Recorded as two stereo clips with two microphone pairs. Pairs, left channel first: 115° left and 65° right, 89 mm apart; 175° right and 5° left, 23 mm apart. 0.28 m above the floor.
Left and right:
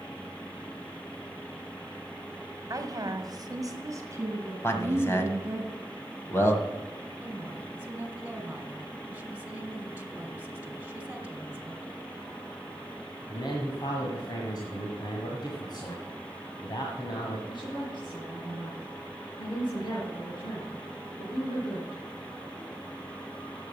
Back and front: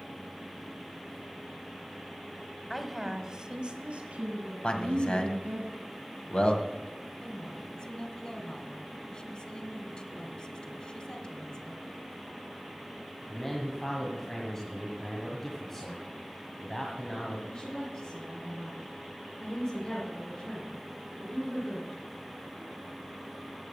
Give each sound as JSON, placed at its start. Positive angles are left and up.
{"t": 2.7, "sound": "a woman speaking", "azimuth_deg": -95, "distance_m": 1.4}
{"t": 4.6, "sound": "a man speaking", "azimuth_deg": 170, "distance_m": 1.7}
{"t": 7.2, "sound": "a woman speaking", "azimuth_deg": -135, "distance_m": 2.0}
{"t": 13.2, "sound": "a man speaking", "azimuth_deg": 110, "distance_m": 1.8}
{"t": 17.5, "sound": "a woman speaking", "azimuth_deg": 145, "distance_m": 3.5}